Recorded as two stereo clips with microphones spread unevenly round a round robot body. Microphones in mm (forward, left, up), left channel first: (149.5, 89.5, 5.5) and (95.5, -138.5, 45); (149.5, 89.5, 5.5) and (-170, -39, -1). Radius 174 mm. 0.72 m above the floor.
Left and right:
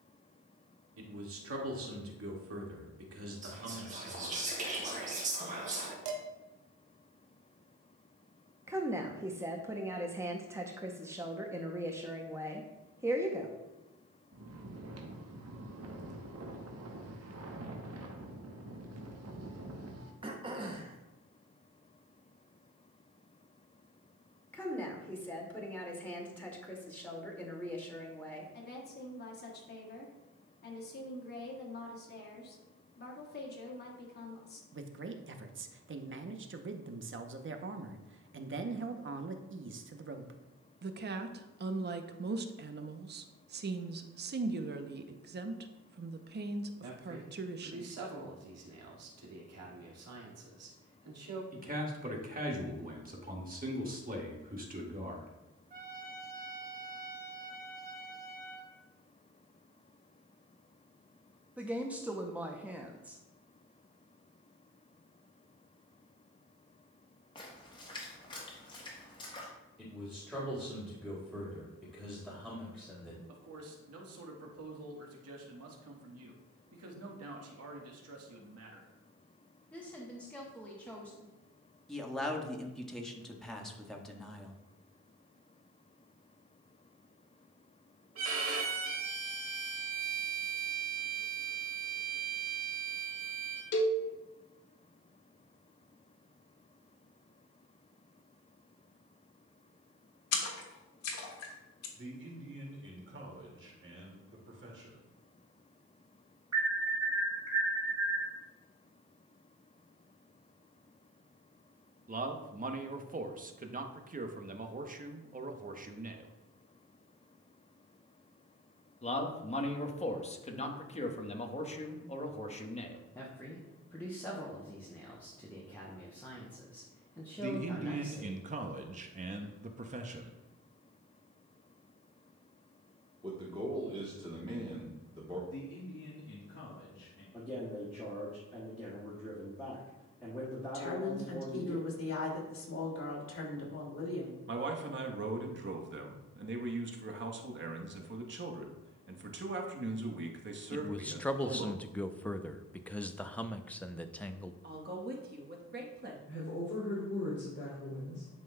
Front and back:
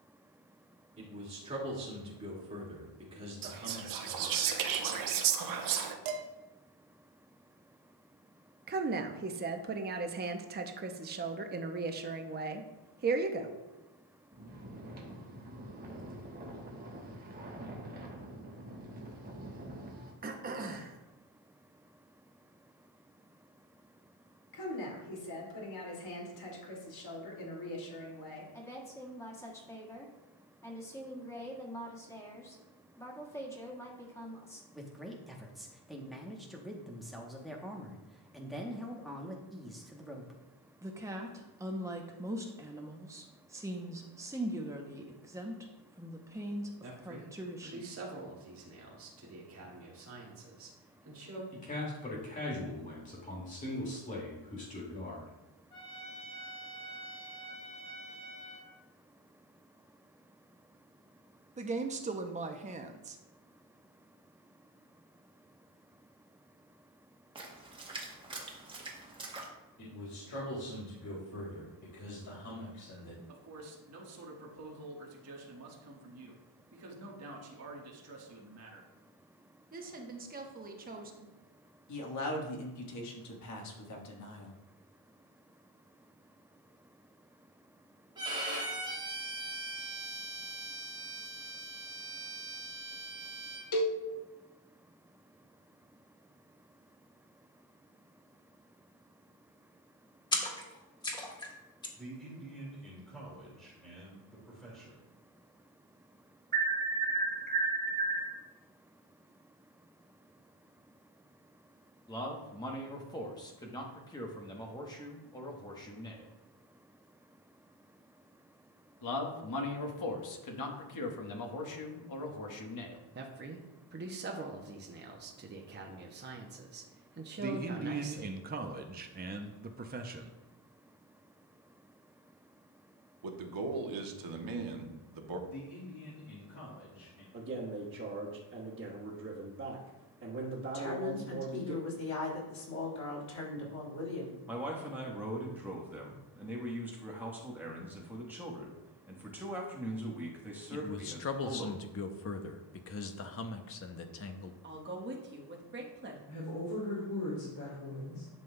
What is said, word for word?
It was troublesome to go further because the humps. Come now, he said, putting out his hand to touch Chris's shoulder in a reassuring way. Here you go. Come now, he said, putting out his hand to touch Chris's shoulder in a reassuring way. Advancing by such favor, and assuming grave and modest airs, Barkilphedro might become us. With great efforts, they managed to rid themselves of their armor, and then held on with ease to the rope. The cat, unlike most animals, seems singularly exempt from the pains of parturition. Produced several of these nails to the Academy of Sciences, and showed he cast but a casual glance upon the single slave who stood guard. The game's still in my hands. It was troublesome to go further because the hummocks and the... Of course, no sort of proposal or suggestion must come from you, because no doubt she already distrusts you in the matter. This had been skillfully chosen. He allowed the imputation to pass without denial. The Indian in college and the professor. Love, money, or force could not procure from them a horseshoe or a horseshoe nail. Love, money, or force could not procure from them a horseshoe or a horseshoe nail. Jeffrey produced several of these nails to the Academy of Sciences and showed the Indian in college and the profession. What the goal is to the man, the bar- The Indian in college. Again they charged, and again were driven back. And when the battle Determined and eager was the eye that the small girl turned upon William. My wife and I rode and drove them, and they were used for household errands and for the children. And for two afternoons a week they served me. It was troublesome to go further, because the hummocks and the tangled... I'll go with you with great pleasure. I have overheard words of that woman's.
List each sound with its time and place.
1.0 s a man speaking: 90° right, 1.7 m
3.4 s whispering: 170° right, 0.9 m
6.0 s dishes clattering: 120° right, 0.9 m
8.7 s a woman speaking: 170° left, 0.6 m
14.3 s snoring: 100° right, 1.1 m
20.2 s throat clearing: 165° right, 0.6 m
24.5 s a woman speaking: straight ahead, 1.8 m
28.5 s a woman speaking: 105° left, 1.5 m
34.7 s a man speaking: 70° right, 0.9 m
40.8 s a woman speaking: 85° right, 0.6 m
46.8 s a man speaking: 105° right, 1.9 m
51.5 s a man speaking: 50° right, 2 m
55.7 s a trumpet: 50° right, 3.5 m
61.6 s a woman speaking: 160° left, 0.5 m
67.3 s a splash: 130° left, 1.0 m
69.8 s a man speaking: 10° right, 3.5 m
73.3 s a man speaking: 120° right, 1.3 m
79.7 s a woman speaking: 150° left, 0.9 m
81.9 s a man speaking: 5° right, 1.3 m
88.2 s a violin: 80° right, 1.7 m
93.7 s a cowbell: 55° left, 1.5 m
100.3 s a splash: 100° left, 1.2 m
102.0 s a man speaking: 65° right, 3 m
106.5 s an alarm: 105° right, 2 m
112.1 s a man speaking: 55° right, 0.9 m
119.0 s a man speaking: 30° left, 1.1 m
123.2 s a man speaking: 150° left, 0.7 m
127.4 s a man speaking: 145° right, 0.5 m
133.2 s a man speaking: straight behind, 1.0 m
135.5 s a man speaking: 55° left, 1.4 m
137.3 s a man speaking: 160° left, 1.3 m
140.7 s a woman speaking: 60° left, 3 m
144.5 s a man speaking: 75° right, 1.1 m
150.7 s a man speaking: 10° left, 0.6 m
154.6 s a woman speaking: 135° right, 1.0 m
156.3 s a woman speaking: 45° left, 2.5 m